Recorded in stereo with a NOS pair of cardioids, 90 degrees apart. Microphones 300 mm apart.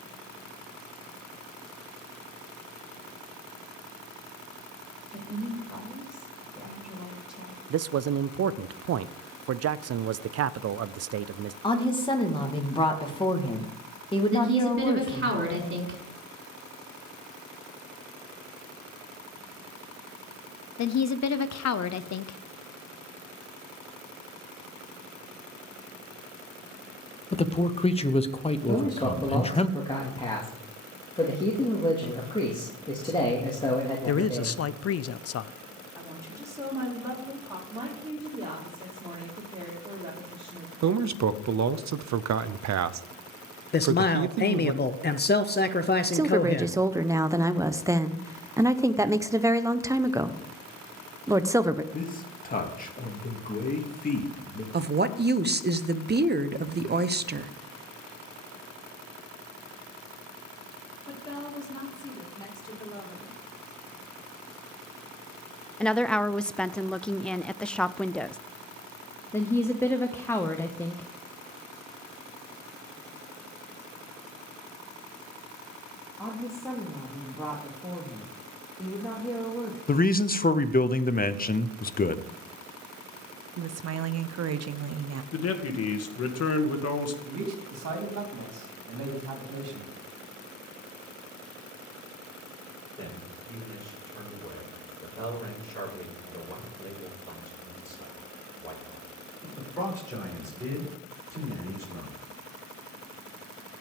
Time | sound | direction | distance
5.1 | a woman speaking | straight ahead | 7.5 m
7.7 | a man speaking | 50° right | 0.6 m
11.6 | a woman speaking | 15° left | 2.5 m
14.3 | a woman speaking | 35° right | 4.5 m
20.8 | a woman speaking | 55° left | 0.9 m
27.3 | a man speaking | 20° left | 1.0 m
28.7 | a man speaking | 15° left | 3 m
34.1 | a man speaking | 50° left | 0.6 m
36.0 | a woman speaking | 10° right | 5 m
37.7 | a woman speaking | 15° right | 3.5 m
40.8 | a man speaking | 60° right | 0.7 m
43.7 | a man speaking | 30° left | 0.7 m
46.1 | a woman speaking | 10° right | 1.0 m
51.9 | a man speaking | 25° left | 2.5 m
54.7 | a woman speaking | 30° right | 1.0 m
61.1 | a woman speaking | 15° left | 5.5 m
65.8 | a woman speaking | 5° left | 0.5 m
69.3 | a woman speaking | 10° left | 0.9 m
76.2 | a woman speaking | straight ahead | 3 m
79.9 | a man speaking | 30° left | 0.8 m
83.6 | a woman speaking | 50° right | 1.0 m
85.3 | a man speaking | 50° left | 2 m
87.2 | a man speaking | 70° right | 3 m
93.0 | a man speaking | 10° left | 8.5 m
99.4 | a man speaking | 10° left | 7 m